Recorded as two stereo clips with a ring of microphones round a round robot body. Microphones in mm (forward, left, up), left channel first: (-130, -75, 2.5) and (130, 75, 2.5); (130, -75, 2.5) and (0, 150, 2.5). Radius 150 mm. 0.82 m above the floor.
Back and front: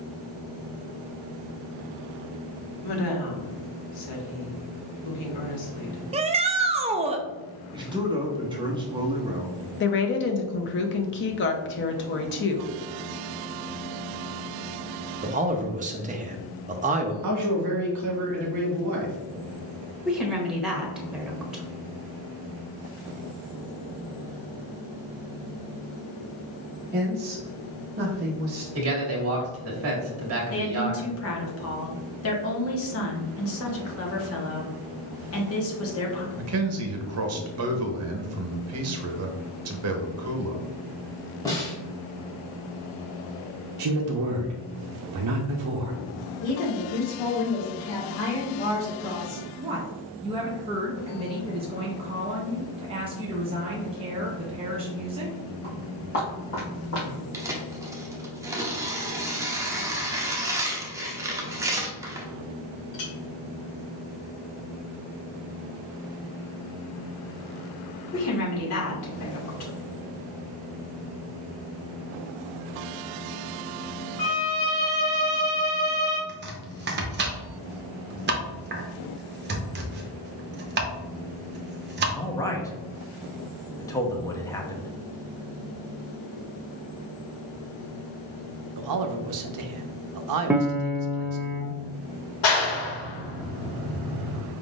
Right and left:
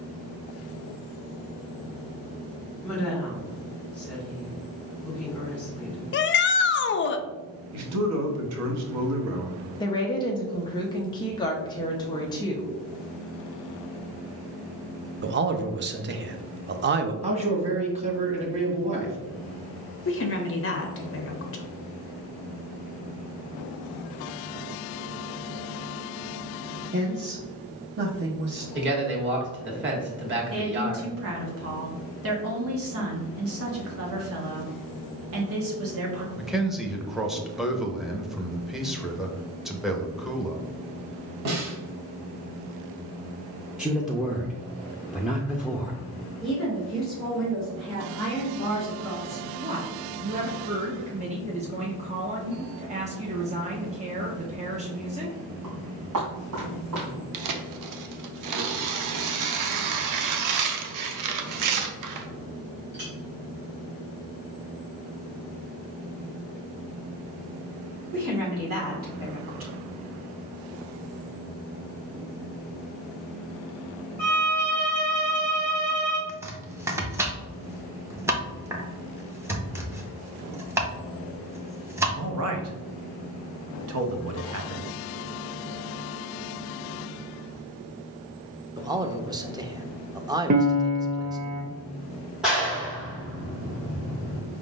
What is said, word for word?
Madame, said he, looking earnestly at him. No! He stood up and turned slowly round. They raided into Kunkruk and Keegark territory too. So Oliver was sent to hand, while I was... I'm sure a very clever and agreeable wife. We can remedy that, declared Uncle John. Hence, nothing was... Together they walked to the fence at the back of the yard. They had been too proud of Paul, their only son, and such a clever fellow. And this was their part. Mackenzie had crossed overland from the Peace River to Bella Coola. She got the word, but not before. Even the few small windows that had iron bars across. What? You haven't heard the committee that is going to call on you to ask you to resign the care of the parish music? We can remedy that, declared Uncle John. All right. I told them what had happened. So Oliver was sent to him, while I was to take his place.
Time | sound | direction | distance
2.8 | a woman speaking | 145° right | 1.5 m
6.1 | a shout | 35° right | 0.5 m
7.7 | a man speaking | 105° left | 1.0 m
9.8 | a woman speaking | 125° right | 0.7 m
15.2 | a man speaking | 90° left | 0.6 m
17.2 | a man speaking | 55° left | 1.6 m
20.1 | a woman speaking | 55° right | 0.9 m
26.9 | a woman speaking | 85° left | 0.8 m
28.8 | a man speaking | 75° left | 1.8 m
30.5 | a woman speaking | 165° left | 1.3 m
36.4 | a man speaking | 30° left | 0.9 m
41.5 | a snare drum | 130° left | 1.5 m
43.8 | a man speaking | 35° left | 0.6 m
46.4 | a woman speaking | 150° right | 2.0 m
49.6 | a woman speaking | 85° left | 0.8 m
55.6 | footsteps | 140° left | 2 m
57.3 | tearing paper | 110° left | 0.7 m
62.9 | a clink | straight behind | 1.6 m
68.1 | a woman speaking | 170° left | 2 m
74.2 | a violin | straight behind | 1.2 m
76.3 | chopping | 45° left | 0.8 m
82.1 | a man speaking | 130° left | 0.8 m
88.8 | a man speaking | 45° left | 0.7 m
90.5 | a piano | 110° left | 0.6 m
92.4 | a clap | 150° right | 1.7 m